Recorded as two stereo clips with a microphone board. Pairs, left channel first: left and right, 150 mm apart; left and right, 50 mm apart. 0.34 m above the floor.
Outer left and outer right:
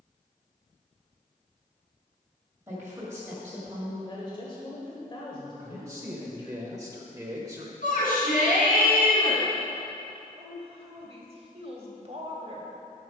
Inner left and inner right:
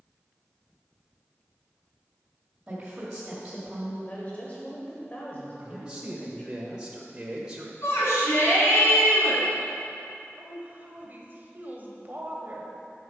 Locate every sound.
2.7 s a woman speaking: 15° right (ahead or behind), 1.9 m
4.0 s a woman speaking: 35° left (ahead or behind), 1.1 m
5.6 s a man speaking: 20° right (ahead or behind), 0.8 m
7.8 s a shout: 70° left (ahead or behind), 3 m
10.4 s a woman speaking: 40° right (ahead or behind), 1.3 m